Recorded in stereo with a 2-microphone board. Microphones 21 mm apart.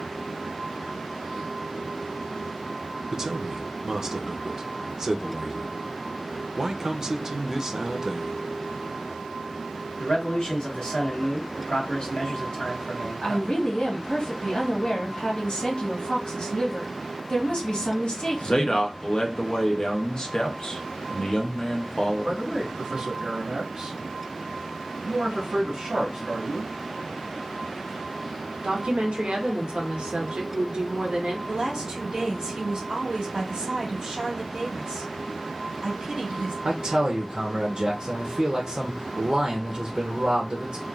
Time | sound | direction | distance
3.1 | a man speaking | 30° right (ahead or behind) | 0.5 m
10.0 | a man speaking | 70° left (ahead or behind) | 0.9 m
13.2 | a woman speaking | 55° left (ahead or behind) | 1.2 m
18.4 | a man speaking | 50° left (ahead or behind) | 0.7 m
22.2 | a man speaking | 75° right (ahead or behind) | 1.5 m
28.6 | a woman speaking | 70° right (ahead or behind) | 1.0 m
31.5 | a woman speaking | 45° right (ahead or behind) | 1.6 m
36.6 | a man speaking | 60° right (ahead or behind) | 0.6 m